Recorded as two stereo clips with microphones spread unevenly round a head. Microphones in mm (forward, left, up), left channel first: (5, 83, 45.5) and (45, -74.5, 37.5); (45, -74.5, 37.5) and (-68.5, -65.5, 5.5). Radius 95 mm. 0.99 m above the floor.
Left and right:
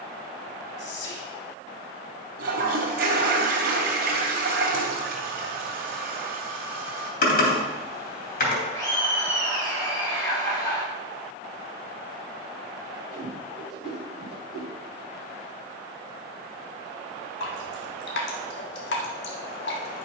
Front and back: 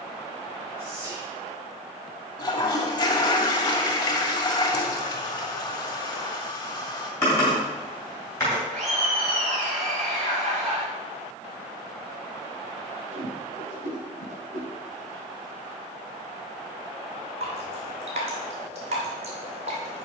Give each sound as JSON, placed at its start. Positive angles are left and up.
{"t": 0.8, "sound": "whispering", "azimuth_deg": 105, "distance_m": 2.5}
{"t": 2.4, "sound": "a toilet flushing", "azimuth_deg": -45, "distance_m": 1.9}
{"t": 7.2, "sound": "typing on a keyboard", "azimuth_deg": 75, "distance_m": 3.0}
{"t": 8.7, "sound": "laughter", "azimuth_deg": 175, "distance_m": 3.5}
{"t": 13.1, "sound": "a whoosh", "azimuth_deg": -170, "distance_m": 5.0}
{"t": 17.4, "sound": "dripping", "azimuth_deg": 130, "distance_m": 1.6}